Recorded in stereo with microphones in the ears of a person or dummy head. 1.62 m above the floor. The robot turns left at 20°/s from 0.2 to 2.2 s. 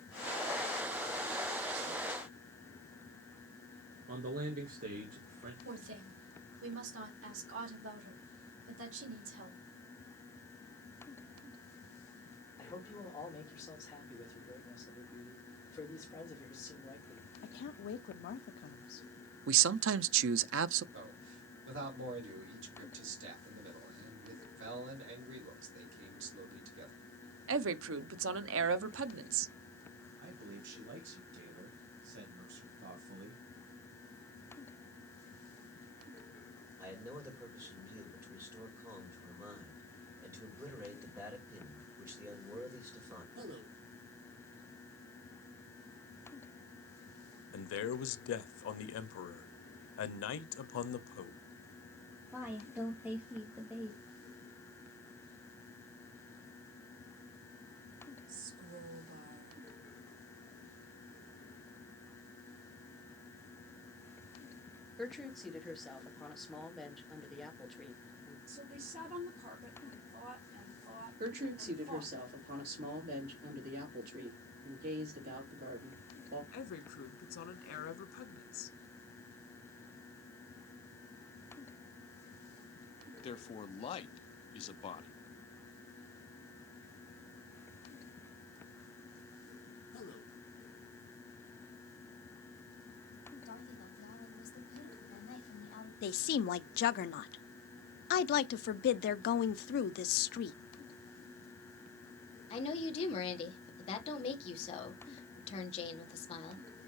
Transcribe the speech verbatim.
On the landing stage, French... Poor thing. We must not ask aught about her, but that she needs help. I hope you will all make yourselves happy with your greatness and agree, for these friends of yours seem likely. I can't wait when Martha comes. We sometimes choose absolute... Oh, without more ado, each gripped his staff in the middle, and with fell and angry looks, they came slowly together. Every prude puts on an air of repugnance. I believe she likes you, Taylor, said Mercer thoughtfully. I had no other purpose in view but to restore calm to her mind, and to obliterate the bad opinion which the unworthy Stefan... Hello. And there was death on the Emperor, a night upon the Pope. Why don't they feed the babe? Scroll bar. Gertrude seated herself upon a small bench under the apple tree. So they sat on the carpet and thought and thought. Gertrude and seated thought. herself upon a small bench under the apple tree and gazed about the garden. While every prude puts on an air of repugnance. Therefore, light is a body. Hello. They seem like Juggernaut. I'd like to forbid their going through this street. I know you do, Mirandy, but that don't make you so, returned Jane with a smile.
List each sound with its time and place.
4.1 s a man speaking: 55° right (ahead or behind), 1.5 m
5.7 s a woman speaking: 80° right, 3 m
12.6 s a man speaking: 20° left (ahead or behind), 3 m
17.4 s a woman speaking: 60° left (ahead or behind), 0.7 m
19.5 s a man speaking: 70° right (ahead or behind), 0.5 m
20.9 s a man speaking: 70° right (ahead or behind), 3 m
27.5 s a woman speaking: 75° right (ahead or behind), 0.7 m
30.2 s a man speaking: 65° right (ahead or behind), 1.1 m
36.8 s a man speaking: 15° right (ahead or behind), 3.5 m
43.4 s a man speaking: 65° right (ahead or behind), 2 m
47.5 s a man speaking: 75° left (ahead or behind), 0.7 m
52.3 s a woman speaking: 10° right (ahead or behind), 1.9 m
58.3 s a woman speaking: 70° right (ahead or behind), 3 m
65.0 s a woman speaking: centre (ahead or behind), 1.4 m
68.5 s a woman speaking: 40° right (ahead or behind), 4 m
71.2 s a woman speaking: 55° right (ahead or behind), 3.5 m
76.5 s a woman speaking: 60° left (ahead or behind), 1.1 m
83.2 s a man speaking: 35° left (ahead or behind), 0.7 m
89.9 s a man speaking: 75° left (ahead or behind), 1.7 m
93.5 s a woman speaking: 80° left, 1.8 m
96.0 s a woman speaking: 55° left (ahead or behind), 0.6 m
102.5 s a woman speaking: 30° left (ahead or behind), 1.6 m